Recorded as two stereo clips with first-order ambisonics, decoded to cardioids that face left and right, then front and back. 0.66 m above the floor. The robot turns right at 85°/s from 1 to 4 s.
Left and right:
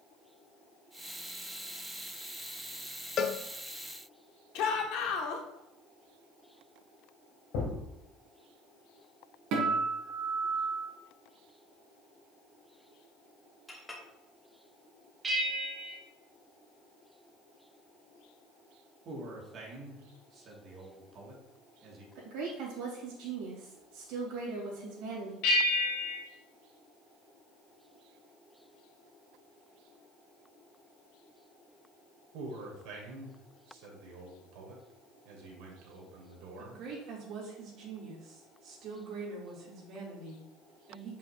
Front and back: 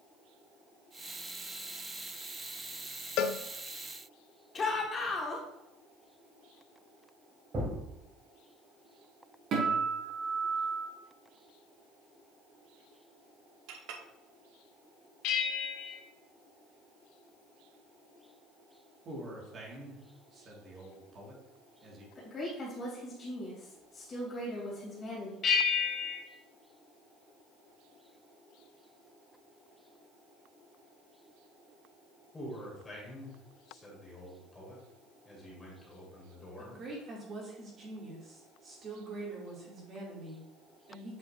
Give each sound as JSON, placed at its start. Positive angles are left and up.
{"t": 3.2, "sound": "a cowbell", "azimuth_deg": 30, "distance_m": 0.5}
{"t": 4.5, "sound": "a shout", "azimuth_deg": 65, "distance_m": 1.3}
{"t": 7.5, "sound": "a thud", "azimuth_deg": 115, "distance_m": 3.0}
{"t": 9.5, "sound": "a guitar", "azimuth_deg": -125, "distance_m": 2.0}
{"t": 13.7, "sound": "a clink", "azimuth_deg": 175, "distance_m": 0.9}
{"t": 15.2, "sound": "a bell", "azimuth_deg": -20, "distance_m": 0.8}
{"t": 19.1, "sound": "a man speaking", "azimuth_deg": -130, "distance_m": 1.5}
{"t": 22.1, "sound": "a woman speaking", "azimuth_deg": -70, "distance_m": 3.0}
{"t": 25.4, "sound": "a bell", "azimuth_deg": 65, "distance_m": 1.5}
{"t": 32.3, "sound": "a man speaking", "azimuth_deg": -75, "distance_m": 2.5}
{"t": 36.6, "sound": "a woman speaking", "azimuth_deg": -125, "distance_m": 2.0}